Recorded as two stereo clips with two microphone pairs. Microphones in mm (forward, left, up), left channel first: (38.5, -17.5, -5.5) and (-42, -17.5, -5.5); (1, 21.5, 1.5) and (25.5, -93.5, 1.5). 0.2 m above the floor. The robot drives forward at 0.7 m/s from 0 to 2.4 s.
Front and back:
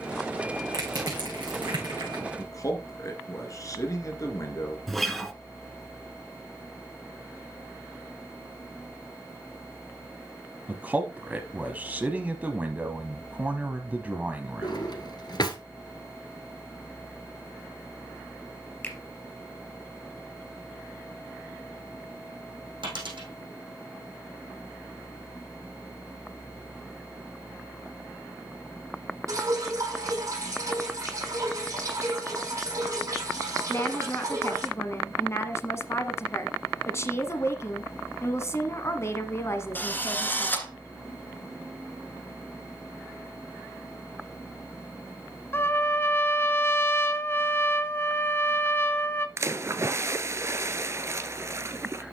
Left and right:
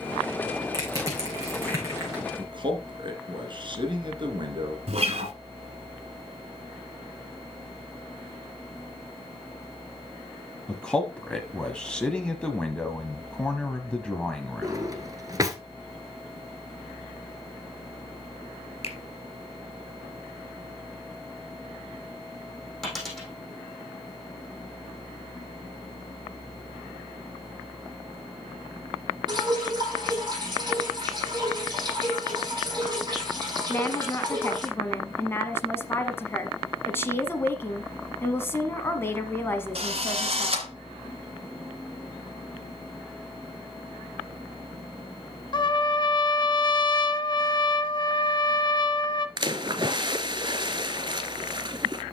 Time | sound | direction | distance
0.7 | crushing | 135° right | 4.5 m
2.4 | a man speaking | 40° right | 2.5 m
4.9 | a guitar | 85° right | 1.4 m
10.7 | a man speaking | 170° left | 1.1 m
14.6 | a drawer | 20° right | 1.3 m
18.8 | a finger snap | 70° left | 2.5 m
22.8 | a dropped coin | 170° right | 4.5 m
29.3 | dripping | 130° right | 6.5 m
33.7 | a woman speaking | 40° left | 1.4 m
39.8 | a drill | 60° right | 2 m
45.5 | a trumpet | 55° left | 0.5 m
49.4 | a splash | 125° right | 0.7 m